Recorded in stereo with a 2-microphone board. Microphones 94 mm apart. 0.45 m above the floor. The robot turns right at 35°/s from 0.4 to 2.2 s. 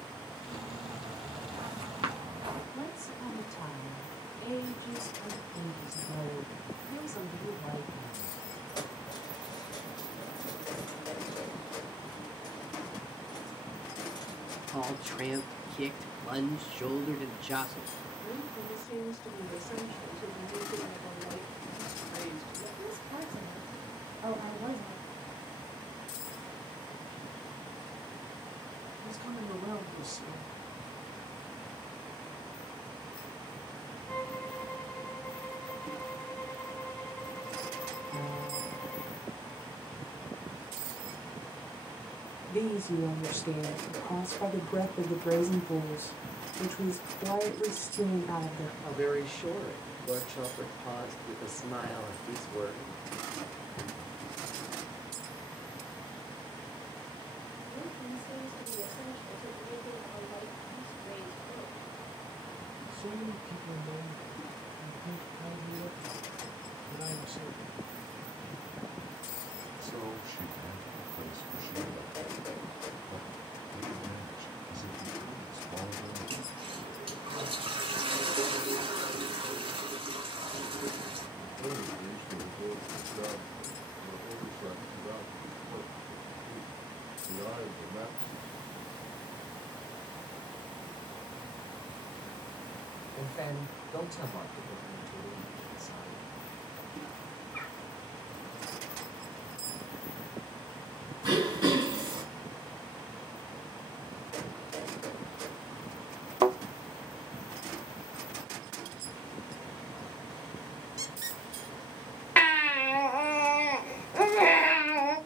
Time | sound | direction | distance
0.5 | footsteps | 50° right (ahead or behind) | 3 m
2.7 | a woman speaking | 35° left (ahead or behind) | 1.6 m
8.7 | keys jangling | 50° left (ahead or behind) | 1.5 m
14.7 | a man speaking | 5° right (ahead or behind) | 0.7 m
18.2 | a woman speaking | 30° left (ahead or behind) | 1.7 m
22.8 | a woman speaking | 60° right (ahead or behind) | 2 m
29.0 | a woman speaking | 40° right (ahead or behind) | 3.5 m
34.1 | a violin | 15° left (ahead or behind) | 1.4 m
38.1 | a piano | 65° right (ahead or behind) | 2.5 m
42.5 | a woman speaking | 25° left (ahead or behind) | 0.8 m
48.8 | a woman speaking | 5° left (ahead or behind) | 1.2 m
53.8 | a cupboard door | 35° left (ahead or behind) | 0.7 m
57.7 | a woman speaking | 25° left (ahead or behind) | 2.5 m
62.9 | a man speaking | 75° right (ahead or behind) | 3 m
69.8 | a man speaking | 40° right (ahead or behind) | 2.5 m
76.3 | a toilet flushing | 80° right | 1.4 m
81.4 | a man speaking | 45° right (ahead or behind) | 3 m
88.2 | a hiss | 55° right (ahead or behind) | 2.5 m
93.1 | a man speaking | 40° left (ahead or behind) | 1.6 m
97.5 | a bird | 20° left (ahead or behind) | 1.0 m
101.2 | throat clearing | 45° right (ahead or behind) | 4 m
106.4 | a thud | 60° right (ahead or behind) | 0.6 m
111.0 | a squeak | 40° right (ahead or behind) | 0.6 m
112.4 | a baby crying | 20° left (ahead or behind) | 1.1 m